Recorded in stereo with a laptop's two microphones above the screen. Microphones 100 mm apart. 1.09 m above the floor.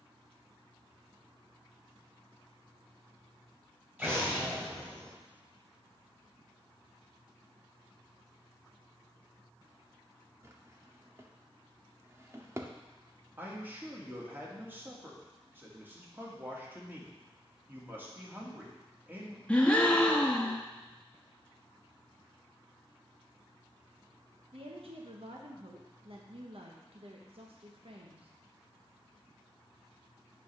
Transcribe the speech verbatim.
"I am sure you have had no supper," said Missus Pugwash to me. "You must be hungry, and..." The energy of reviving hope lent new life to their exhausted frames.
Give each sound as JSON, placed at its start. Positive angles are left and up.
{"t": 4.0, "sound": "an explosion", "side_deg": -20, "distance_m": 3.0}
{"t": 10.4, "sound": "a drawer", "side_deg": -30, "distance_m": 0.7}
{"t": 13.4, "sound": "a man speaking", "side_deg": -20, "distance_m": 2.0}
{"t": 19.5, "sound": "a gasp", "side_deg": 10, "distance_m": 1.0}
{"t": 24.5, "sound": "a woman speaking", "side_deg": -70, "distance_m": 1.0}